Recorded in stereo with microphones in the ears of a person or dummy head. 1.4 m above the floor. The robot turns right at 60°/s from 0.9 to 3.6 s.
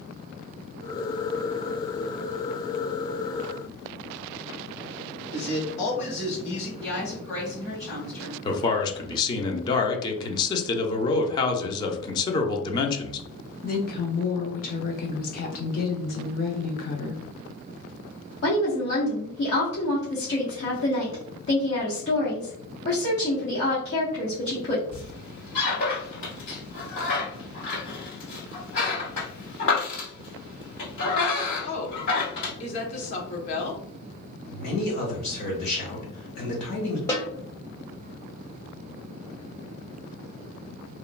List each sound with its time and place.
5.3 s a man speaking: 45° left (ahead or behind), 1.6 m
6.8 s a woman speaking: 70° left (ahead or behind), 1.3 m
8.4 s a man speaking: 30° left (ahead or behind), 0.5 m
13.6 s a woman speaking: 45° left (ahead or behind), 0.6 m
18.4 s a woman speaking: 65° left (ahead or behind), 1.2 m
24.9 s a squeak: 60° left (ahead or behind), 1.9 m
31.6 s a woman speaking: 45° left (ahead or behind), 0.9 m
34.5 s a man speaking: 60° left (ahead or behind), 1.2 m
37.1 s a snare drum: 20° left (ahead or behind), 0.6 m